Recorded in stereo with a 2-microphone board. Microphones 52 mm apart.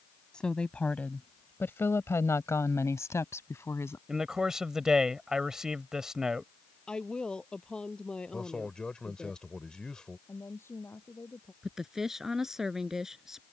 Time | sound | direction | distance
0.3 | a woman speaking | 15° left (ahead or behind) | ?
4.1 | a man speaking | 10° right (ahead or behind) | ?
6.9 | a woman speaking | 15° left (ahead or behind) | ?
8.3 | a man speaking | 15° left (ahead or behind) | ?
10.3 | a woman speaking | 55° left (ahead or behind) | ?
11.6 | a woman speaking | 10° right (ahead or behind) | ?